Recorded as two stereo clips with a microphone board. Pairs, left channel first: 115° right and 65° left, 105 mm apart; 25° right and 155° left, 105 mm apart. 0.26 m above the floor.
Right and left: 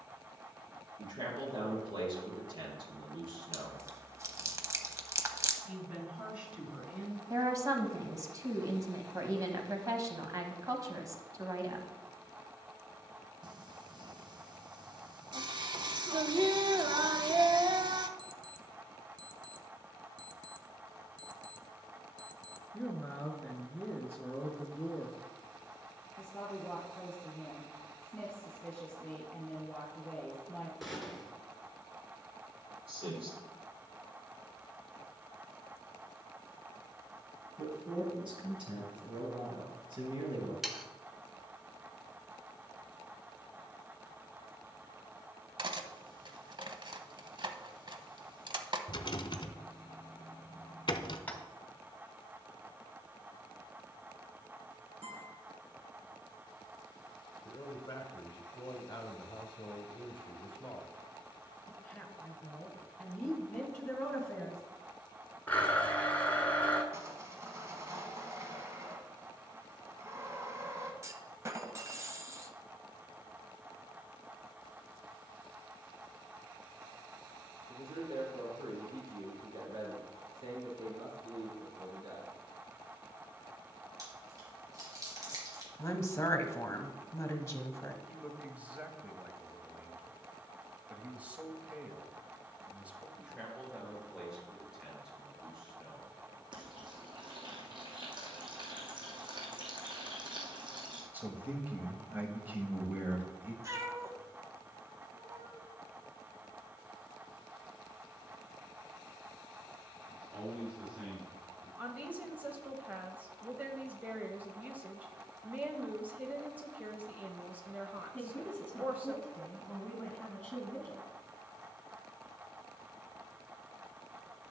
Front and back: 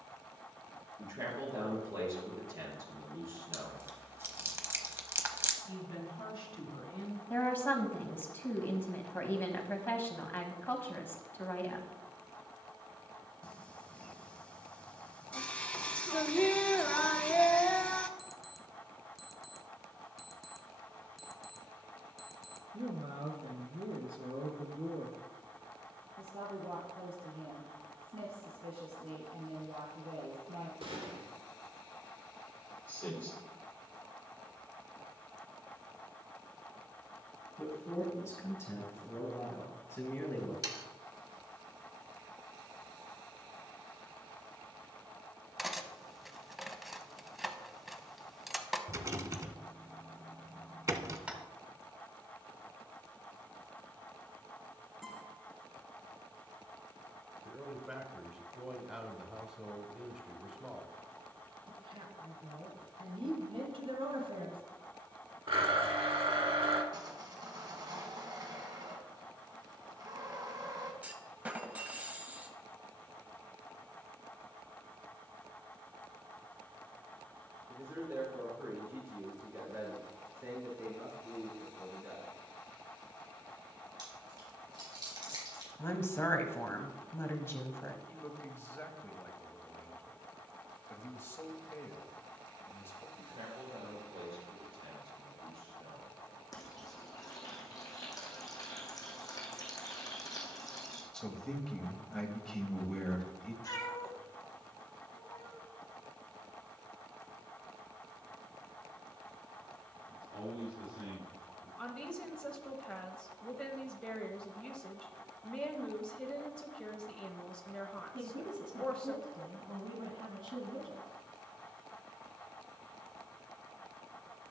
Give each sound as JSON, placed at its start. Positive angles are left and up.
{"t": 1.0, "sound": "a man speaking", "azimuth_deg": 105, "distance_m": 5.0}
{"t": 3.5, "sound": "chewing", "azimuth_deg": 105, "distance_m": 0.9}
{"t": 5.7, "sound": "a woman speaking", "azimuth_deg": -10, "distance_m": 2.5}
{"t": 7.3, "sound": "a woman speaking", "azimuth_deg": 35, "distance_m": 1.3}
{"t": 13.4, "sound": "singing", "azimuth_deg": 50, "distance_m": 0.6}
{"t": 18.2, "sound": "an alarm clock", "azimuth_deg": 65, "distance_m": 0.6}
{"t": 22.7, "sound": "a man speaking", "azimuth_deg": 175, "distance_m": 3.0}
{"t": 26.2, "sound": "a woman speaking", "azimuth_deg": 170, "distance_m": 4.0}
{"t": 30.8, "sound": "a gunshot", "azimuth_deg": 155, "distance_m": 2.5}
{"t": 32.9, "sound": "a man speaking", "azimuth_deg": 50, "distance_m": 4.5}
{"t": 37.6, "sound": "a man speaking", "azimuth_deg": 40, "distance_m": 4.5}
{"t": 40.6, "sound": "sawing", "azimuth_deg": 150, "distance_m": 1.1}
{"t": 45.6, "sound": "cutlery clinking", "azimuth_deg": 70, "distance_m": 0.8}
{"t": 48.9, "sound": "a rattle", "azimuth_deg": -150, "distance_m": 0.8}
{"t": 51.3, "sound": "tapping", "azimuth_deg": -150, "distance_m": 1.4}
{"t": 55.0, "sound": "a guitar", "azimuth_deg": 70, "distance_m": 4.5}
{"t": 57.5, "sound": "a man speaking", "azimuth_deg": -130, "distance_m": 1.1}
{"t": 61.7, "sound": "a woman speaking", "azimuth_deg": 165, "distance_m": 3.0}
{"t": 65.5, "sound": "a blender", "azimuth_deg": 175, "distance_m": 1.3}
{"t": 66.9, "sound": "sawing", "azimuth_deg": 120, "distance_m": 1.4}
{"t": 71.0, "sound": "a clunk", "azimuth_deg": 95, "distance_m": 0.8}
{"t": 77.7, "sound": "a man speaking", "azimuth_deg": 95, "distance_m": 4.5}
{"t": 84.0, "sound": "chewing", "azimuth_deg": 120, "distance_m": 4.0}
{"t": 85.8, "sound": "a woman speaking", "azimuth_deg": -70, "distance_m": 1.3}
{"t": 88.1, "sound": "a man speaking", "azimuth_deg": 10, "distance_m": 1.2}
{"t": 93.2, "sound": "a man speaking", "azimuth_deg": 150, "distance_m": 5.0}
{"t": 96.5, "sound": "frying", "azimuth_deg": 30, "distance_m": 2.5}
{"t": 101.1, "sound": "a man speaking", "azimuth_deg": 50, "distance_m": 1.4}
{"t": 103.6, "sound": "a cat meowing", "azimuth_deg": 15, "distance_m": 1.1}
{"t": 110.1, "sound": "a man speaking", "azimuth_deg": 140, "distance_m": 3.5}
{"t": 111.8, "sound": "a woman speaking", "azimuth_deg": 35, "distance_m": 1.0}
{"t": 118.1, "sound": "a woman speaking", "azimuth_deg": 175, "distance_m": 2.5}